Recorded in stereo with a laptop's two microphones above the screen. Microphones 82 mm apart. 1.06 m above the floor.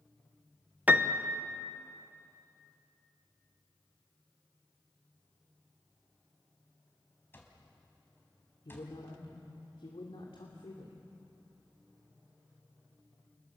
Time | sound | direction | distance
0.9 | a piano | 20° right (ahead or behind) | 0.8 m
7.3 | an alarm clock | 25° left (ahead or behind) | 4 m
8.7 | a man speaking | 85° left | 2.5 m